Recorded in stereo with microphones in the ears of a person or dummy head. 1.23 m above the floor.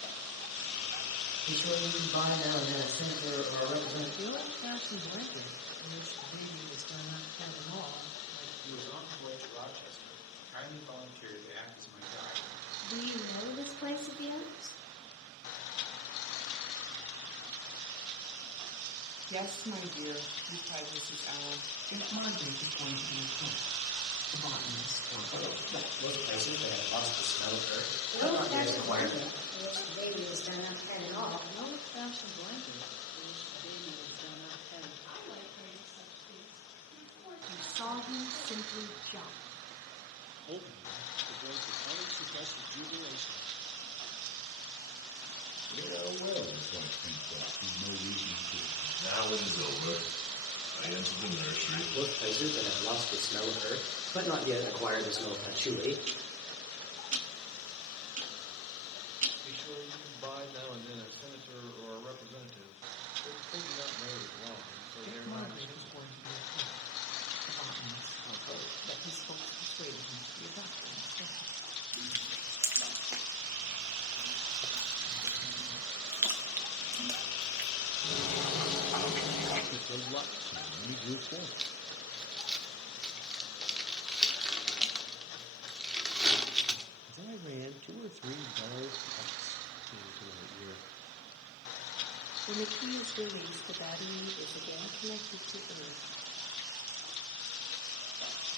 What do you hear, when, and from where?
1.5 s a man speaking: 55° left (ahead or behind), 5.5 m
4.2 s a woman speaking: 50° left (ahead or behind), 1.7 m
8.6 s a man speaking: 75° left (ahead or behind), 4.5 m
12.8 s a woman speaking: 40° left (ahead or behind), 2 m
19.3 s a woman speaking: 20° right (ahead or behind), 1.2 m
21.9 s a woman speaking: 40° left (ahead or behind), 2.5 m
26.0 s a man speaking: 85° left, 5 m
28.1 s a woman speaking: 75° left (ahead or behind), 4.5 m
31.5 s a woman speaking: 35° left (ahead or behind), 2 m
35.0 s a woman speaking: 80° left, 6 m
37.5 s a woman speaking: 5° right (ahead or behind), 1.7 m
40.5 s a man speaking: 35° right (ahead or behind), 0.7 m
45.7 s a man speaking: 40° left (ahead or behind), 1.9 m
49.0 s a man speaking: 80° left, 5.5 m
51.9 s a man speaking: 5° left (ahead or behind), 1.6 m
56.1 s ticking: 40° right (ahead or behind), 1.1 m
59.4 s a man speaking: 5° right (ahead or behind), 1.4 m
65.0 s a woman speaking: 35° left (ahead or behind), 1.1 m
71.9 s crushing: 15° right (ahead or behind), 0.9 m
78.0 s boiling: 75° left (ahead or behind), 2.5 m
79.7 s a man speaking: 20° left (ahead or behind), 0.6 m
81.6 s crumpling: 5° right (ahead or behind), 1.1 m
87.1 s a man speaking: 35° right (ahead or behind), 0.6 m
92.5 s a woman speaking: 40° left (ahead or behind), 1.6 m